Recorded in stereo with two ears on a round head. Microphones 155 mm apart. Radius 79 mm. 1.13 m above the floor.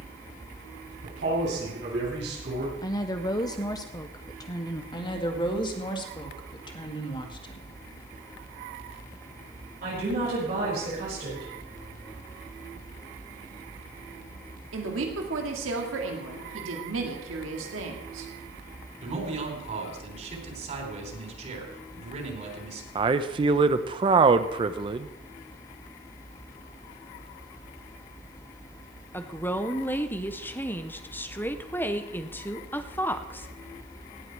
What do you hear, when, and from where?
1.0 s a man speaking: 65° right (ahead or behind), 7.5 m
2.8 s a woman speaking: 20° left (ahead or behind), 0.7 m
4.9 s a woman speaking: 30° left (ahead or behind), 1.9 m
9.8 s a woman speaking: 55° right (ahead or behind), 6 m
14.7 s a woman speaking: 85° right, 2 m
19.0 s a man speaking: 45° right (ahead or behind), 4 m
22.9 s a man speaking: 25° right (ahead or behind), 0.7 m
29.1 s a woman speaking: 10° left (ahead or behind), 0.7 m